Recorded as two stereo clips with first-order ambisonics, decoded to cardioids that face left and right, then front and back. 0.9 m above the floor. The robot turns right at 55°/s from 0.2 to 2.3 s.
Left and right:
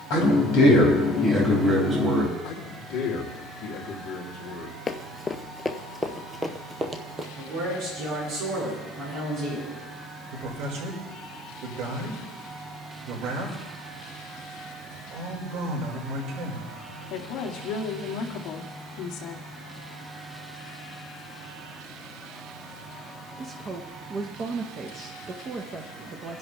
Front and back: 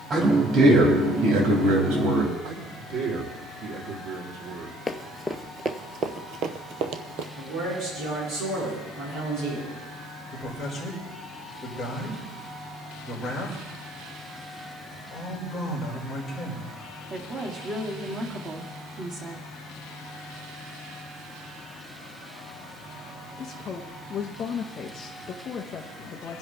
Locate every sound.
0.1 s a man speaking: 110° left, 5 m; by 2.3 s 135° right, 5 m
2.4 s a man speaking: 135° left, 3 m
4.9 s running footsteps: 50° left, 0.9 m; by 7.3 s 160° right, 1.5 m
7.4 s a man speaking: 130° right, 8.5 m
10.3 s a man speaking: 80° right, 4 m
17.1 s a woman speaking: 120° left, 2 m
23.4 s a woman speaking: 40° right, 0.9 m